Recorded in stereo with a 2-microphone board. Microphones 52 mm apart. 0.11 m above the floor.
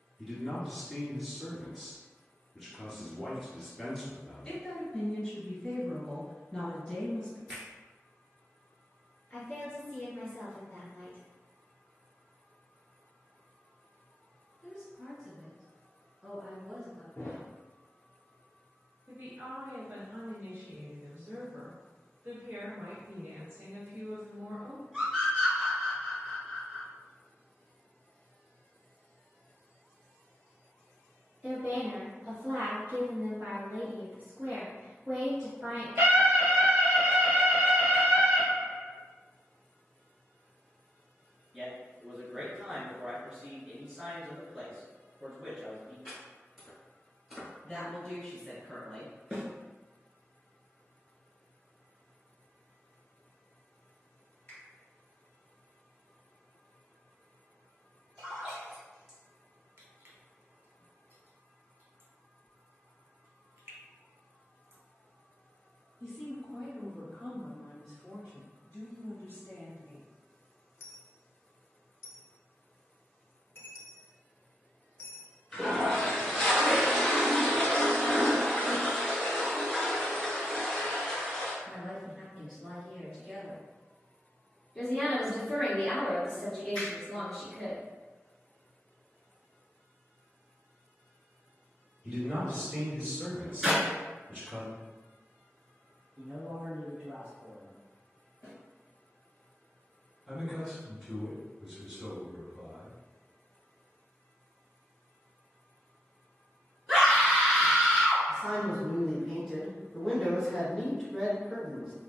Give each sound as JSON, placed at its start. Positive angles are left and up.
{"t": 0.2, "sound": "a man speaking", "side_deg": 0, "distance_m": 1.7}
{"t": 4.5, "sound": "a woman speaking", "side_deg": 10, "distance_m": 1.2}
{"t": 7.5, "sound": "a finger snap", "side_deg": -20, "distance_m": 1.2}
{"t": 9.3, "sound": "a woman speaking", "side_deg": 30, "distance_m": 1.7}
{"t": 14.6, "sound": "a woman speaking", "side_deg": -5, "distance_m": 1.3}
{"t": 17.1, "sound": "a thud", "side_deg": 35, "distance_m": 0.8}
{"t": 19.1, "sound": "a woman speaking", "side_deg": -35, "distance_m": 1.7}
{"t": 24.9, "sound": "a scream", "side_deg": -20, "distance_m": 1.4}
{"t": 31.4, "sound": "a woman speaking", "side_deg": -35, "distance_m": 1.4}
{"t": 36.0, "sound": "a scream", "side_deg": -55, "distance_m": 1.8}
{"t": 41.5, "sound": "a man speaking", "side_deg": -5, "distance_m": 1.3}
{"t": 46.1, "sound": "chopping", "side_deg": 0, "distance_m": 1.2}
{"t": 47.6, "sound": "a woman speaking", "side_deg": 10, "distance_m": 1.1}
{"t": 49.3, "sound": "a snare drum", "side_deg": -20, "distance_m": 0.8}
{"t": 54.5, "sound": "a finger snap", "side_deg": 25, "distance_m": 1.8}
{"t": 58.2, "sound": "a splash", "side_deg": -5, "distance_m": 1.9}
{"t": 59.8, "sound": "crushing", "side_deg": -50, "distance_m": 0.8}
{"t": 66.0, "sound": "a woman speaking", "side_deg": -10, "distance_m": 1.9}
{"t": 68.6, "sound": "a woman speaking", "side_deg": 30, "distance_m": 1.6}
{"t": 70.8, "sound": "a dropped coin", "side_deg": 45, "distance_m": 0.7}
{"t": 75.5, "sound": "a toilet flushing", "side_deg": 10, "distance_m": 0.9}
{"t": 81.7, "sound": "a woman speaking", "side_deg": -10, "distance_m": 1.7}
{"t": 84.8, "sound": "a woman speaking", "side_deg": 0, "distance_m": 1.9}
{"t": 86.8, "sound": "a finger snap", "side_deg": 25, "distance_m": 1.1}
{"t": 92.0, "sound": "a man speaking", "side_deg": -30, "distance_m": 1.7}
{"t": 93.6, "sound": "a clap", "side_deg": -20, "distance_m": 0.9}
{"t": 96.2, "sound": "a man speaking", "side_deg": -25, "distance_m": 1.3}
{"t": 98.4, "sound": "a snare drum", "side_deg": 30, "distance_m": 2.0}
{"t": 100.3, "sound": "a man speaking", "side_deg": -10, "distance_m": 1.7}
{"t": 106.9, "sound": "a scream", "side_deg": -5, "distance_m": 1.3}
{"t": 108.3, "sound": "a man speaking", "side_deg": -5, "distance_m": 1.1}